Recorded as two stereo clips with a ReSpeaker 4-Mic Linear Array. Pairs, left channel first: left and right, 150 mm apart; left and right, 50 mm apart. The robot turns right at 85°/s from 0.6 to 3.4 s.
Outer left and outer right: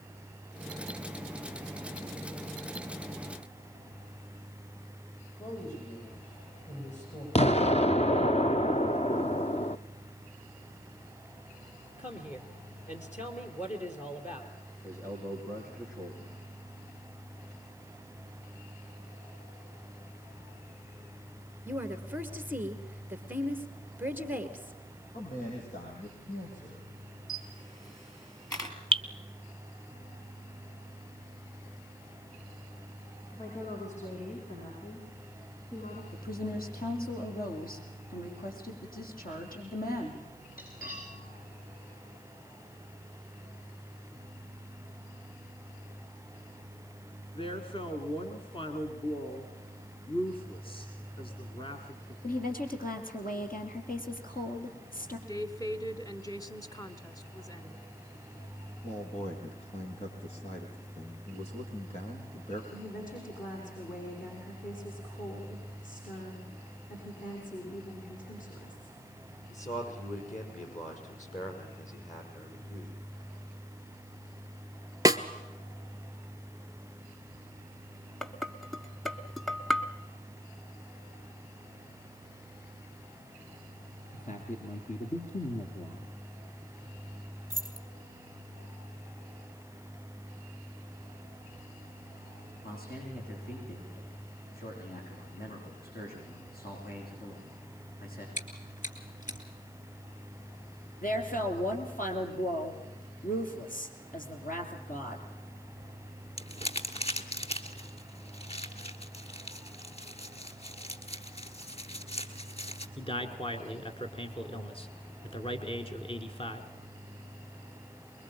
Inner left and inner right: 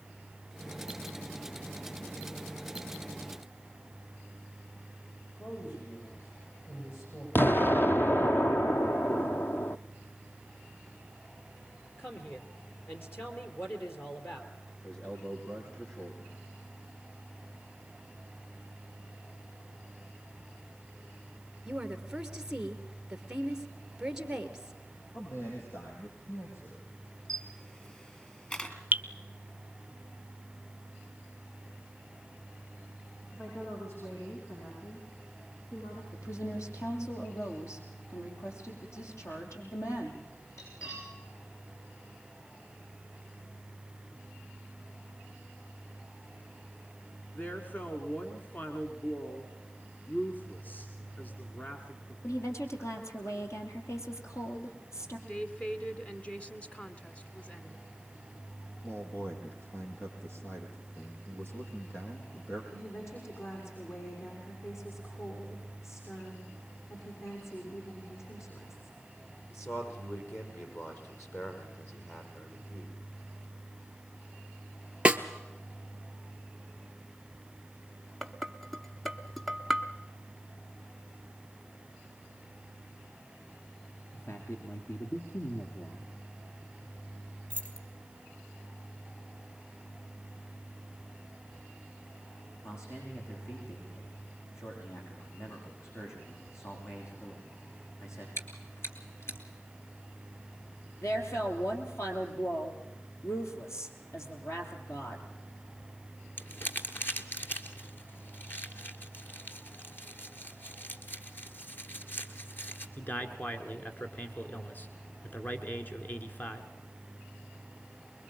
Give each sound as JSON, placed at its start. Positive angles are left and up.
{"t": 5.4, "sound": "a man speaking", "side_deg": 50, "distance_m": 10.0}
{"t": 7.3, "sound": "an explosion", "side_deg": 45, "distance_m": 0.7}
{"t": 12.0, "sound": "a woman speaking", "side_deg": 50, "distance_m": 3.0}
{"t": 14.8, "sound": "a man speaking", "side_deg": 20, "distance_m": 4.5}
{"t": 21.6, "sound": "a woman speaking", "side_deg": -15, "distance_m": 2.5}
{"t": 25.1, "sound": "a man speaking", "side_deg": 60, "distance_m": 5.0}
{"t": 27.3, "sound": "a camera shutter", "side_deg": 25, "distance_m": 2.5}
{"t": 28.9, "sound": "dripping", "side_deg": -40, "distance_m": 0.7}
{"t": 33.3, "sound": "a woman speaking", "side_deg": 50, "distance_m": 8.0}
{"t": 36.1, "sound": "a woman speaking", "side_deg": 75, "distance_m": 6.0}
{"t": 40.6, "sound": "cutlery clinking", "side_deg": 75, "distance_m": 8.5}
{"t": 47.4, "sound": "a woman speaking", "side_deg": 35, "distance_m": 1.9}
{"t": 52.2, "sound": "a woman speaking", "side_deg": 70, "distance_m": 3.5}
{"t": 55.3, "sound": "a woman speaking", "side_deg": 25, "distance_m": 1.3}
{"t": 58.8, "sound": "a man speaking", "side_deg": 40, "distance_m": 5.0}
{"t": 62.7, "sound": "a woman speaking", "side_deg": 60, "distance_m": 6.0}
{"t": 69.5, "sound": "a man speaking", "side_deg": 55, "distance_m": 5.0}
{"t": 75.0, "sound": "a snare drum", "side_deg": -25, "distance_m": 1.0}
{"t": 78.2, "sound": "dishes clattering", "side_deg": 0, "distance_m": 1.0}
{"t": 84.1, "sound": "a man speaking", "side_deg": 55, "distance_m": 2.0}
{"t": 87.5, "sound": "keys jangling", "side_deg": 25, "distance_m": 1.8}
{"t": 92.6, "sound": "a man speaking", "side_deg": 80, "distance_m": 7.5}
{"t": 98.4, "sound": "chewing", "side_deg": 55, "distance_m": 2.5}
{"t": 101.0, "sound": "a woman speaking", "side_deg": 65, "distance_m": 3.5}
{"t": 106.4, "sound": "crumpling", "side_deg": 40, "distance_m": 1.5}
{"t": 113.0, "sound": "a man speaking", "side_deg": 40, "distance_m": 1.7}